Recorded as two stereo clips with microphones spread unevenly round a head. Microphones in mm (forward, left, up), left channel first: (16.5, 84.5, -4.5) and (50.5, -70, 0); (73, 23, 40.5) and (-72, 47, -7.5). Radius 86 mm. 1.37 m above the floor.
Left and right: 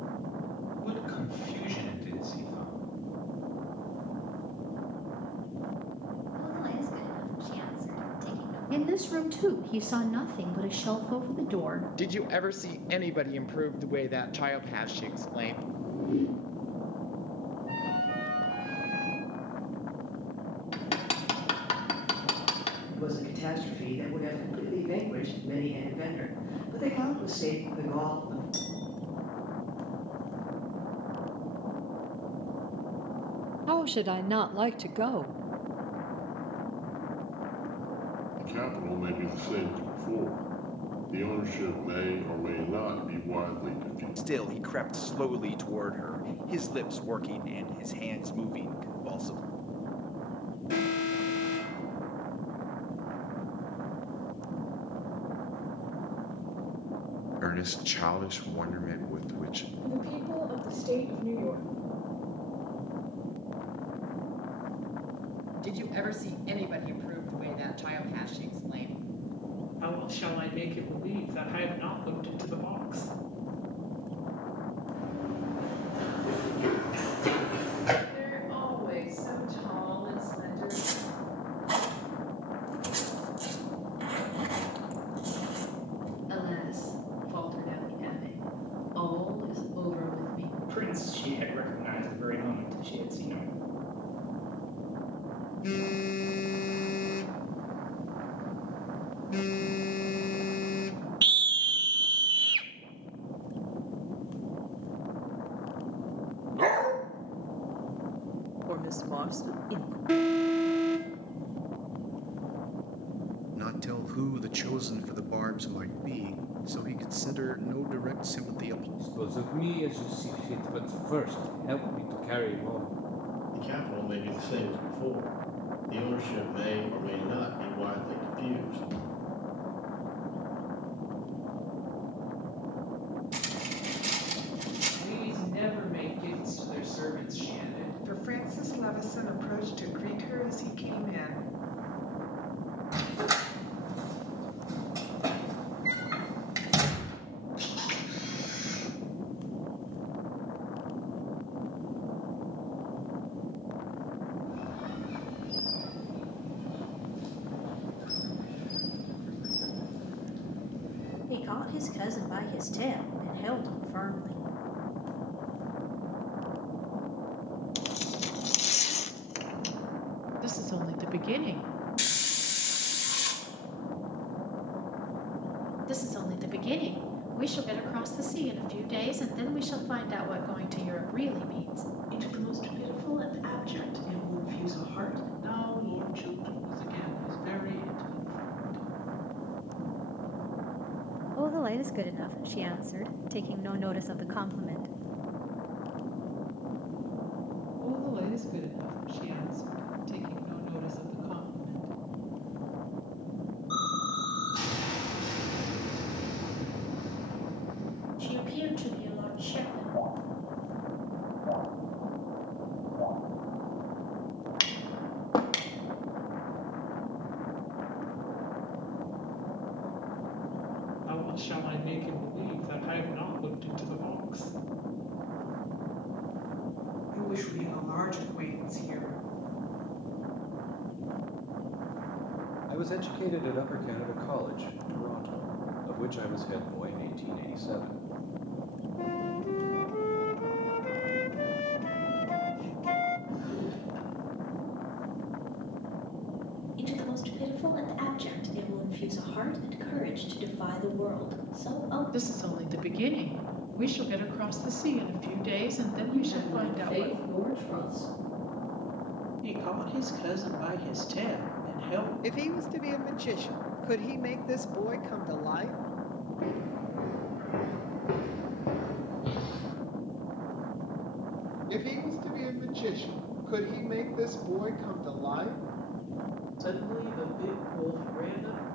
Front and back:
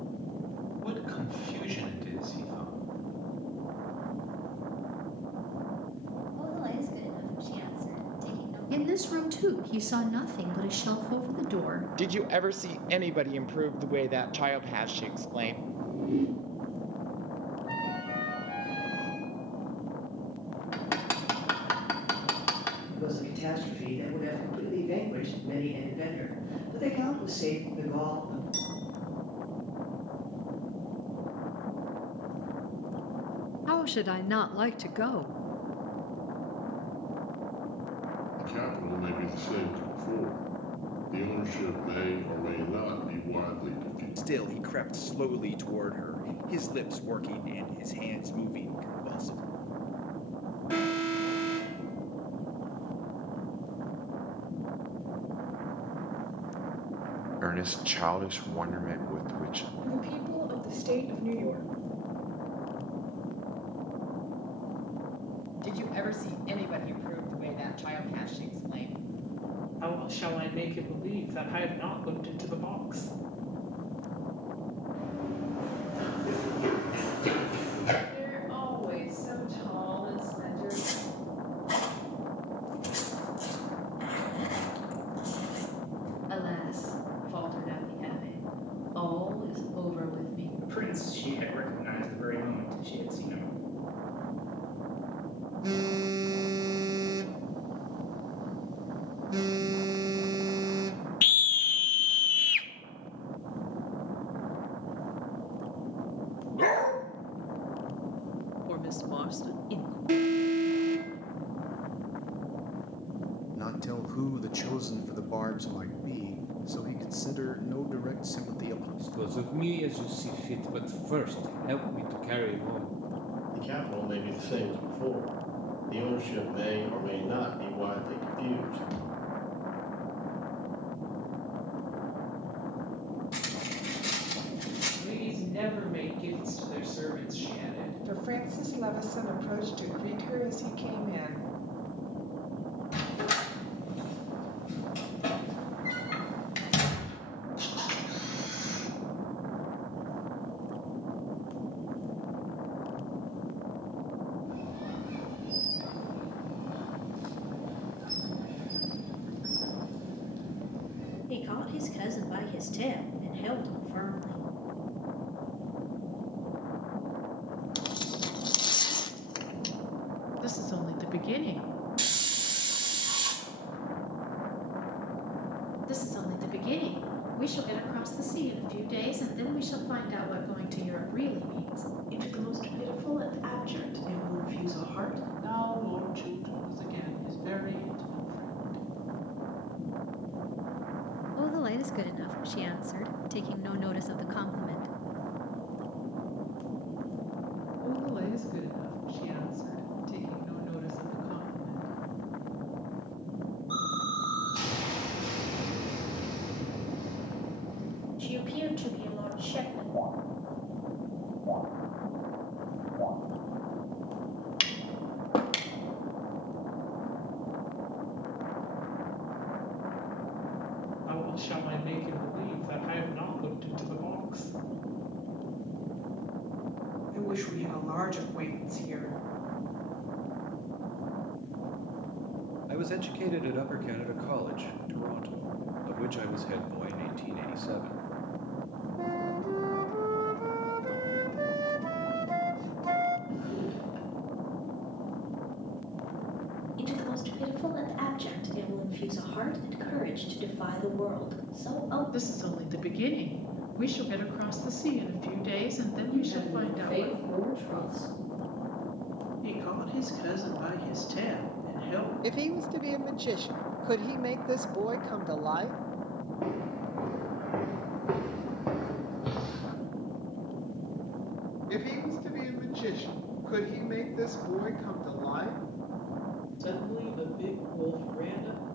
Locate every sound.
0.8 s a man speaking: 80° left, 5 m
6.4 s a woman speaking: 100° left, 4 m
8.7 s a woman speaking: 160° right, 1.3 m
12.0 s a woman speaking: 145° left, 0.5 m
15.7 s a whoosh: 130° left, 1.8 m
17.6 s a flute: 65° left, 9 m
20.7 s hammering: 55° left, 1.7 m
22.9 s a man speaking: 40° left, 4.5 m
28.5 s a clink: 60° left, 7 m
33.7 s a woman speaking: 20° right, 0.5 m
38.4 s a man speaking: straight ahead, 3 m
44.2 s a man speaking: 20° left, 0.7 m
50.7 s an alarm: 65° left, 6 m
57.4 s a man speaking: 90° left, 1.0 m
59.8 s a woman speaking: 150° right, 2 m
65.6 s a woman speaking: 60° right, 2.0 m
69.8 s a woman speaking: 65° left, 4.5 m
74.9 s running footsteps: 65° left, 6 m; by 78.0 s 10° left, 3 m
78.1 s a woman speaking: 65° left, 6 m
80.7 s a zipper: 35° right, 2 m
86.3 s a woman speaking: 65° left, 5.5 m
90.6 s a man speaking: 30° right, 3.5 m
95.6 s a phone buzzing: 130° left, 0.6 m
101.2 s a scream: 30° right, 0.5 m
106.6 s a dog barking: 30° right, 3 m
108.7 s a woman speaking: 5° right, 0.7 m
110.1 s an alarm: 160° right, 1.0 m
113.6 s a man speaking: 85° right, 0.7 m
119.0 s a man speaking: straight behind, 0.8 m
123.5 s a man speaking: 60° left, 6 m
128.9 s a thud: 80° left, 4.5 m
133.3 s cutlery clinking: 35° right, 2.5 m
135.0 s a woman speaking: 70° left, 4.5 m
138.1 s a woman speaking: 115° left, 2.5 m
142.9 s a dog barking: 10° right, 2.0 m
147.6 s a camera shutter: 65° left, 9 m
154.5 s a squeak: 90° left, 5.5 m
161.3 s a woman speaking: 30° left, 2 m
167.8 s tearing paper: 60° left, 0.5 m
170.4 s a woman speaking: 40° right, 1.1 m
172.0 s a hiss: 105° left, 1.2 m
175.9 s a woman speaking: 10° left, 3 m
182.1 s a woman speaking: 90° left, 7 m
185.4 s a woman speaking: 100° left, 4 m
191.4 s a woman speaking: straight ahead, 0.6 m
197.8 s a woman speaking: 30° right, 2 m
203.7 s an explosion: 45° left, 5.5 m
208.2 s a woman speaking: 70° left, 7 m
209.9 s dripping: 55° left, 8.5 m
214.6 s tapping: 40° left, 1.3 m
221.1 s a woman speaking: 45° left, 4 m
227.1 s a woman speaking: 80° left, 7 m
232.7 s a man speaking: 170° left, 1.3 m
239.0 s a flute: 95° left, 0.5 m
243.3 s a drawer: 40° left, 3.5 m
246.8 s a woman speaking: 50° left, 4.5 m
252.1 s a woman speaking: 45° right, 1.9 m
256.1 s a woman speaking: 55° left, 7.5 m
259.4 s a woman speaking: 25° right, 2.5 m
262.2 s a woman speaking: 135° left, 0.5 m
266.4 s footsteps: 85° left, 4 m; by 269.8 s 45° left, 1.8 m
271.7 s a woman speaking: 15° right, 1.9 m
276.6 s a woman speaking: 40° left, 5 m